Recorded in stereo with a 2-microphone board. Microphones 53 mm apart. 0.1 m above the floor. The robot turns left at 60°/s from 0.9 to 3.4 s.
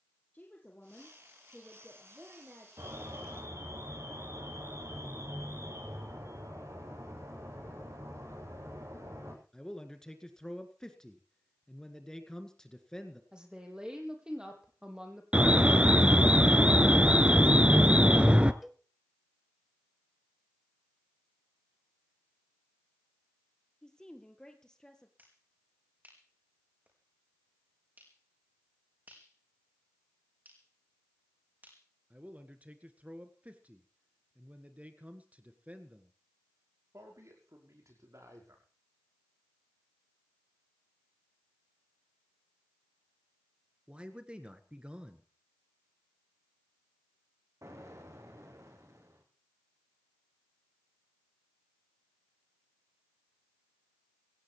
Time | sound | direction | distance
0.3 | a woman speaking | 35° left | 2.5 m
2.8 | an alarm | 75° right | 8.5 m
9.5 | a man speaking | 10° left (ahead or behind) | 1.7 m
13.3 | a woman speaking | 15° right (ahead or behind) | 4 m
15.3 | an alarm | 25° right (ahead or behind) | 0.9 m
18.6 | a cowbell | centre (ahead or behind) | 1.0 m
23.8 | a woman speaking | 15° left (ahead or behind) | 2.5 m
25.2 | a finger snap | 35° right (ahead or behind) | 5 m
32.1 | a man speaking | 30° right (ahead or behind) | 1.7 m
36.9 | a man speaking | 75° right (ahead or behind) | 6 m
43.9 | a man speaking | 20° right (ahead or behind) | 1.7 m
47.6 | an explosion | 80° right | 3 m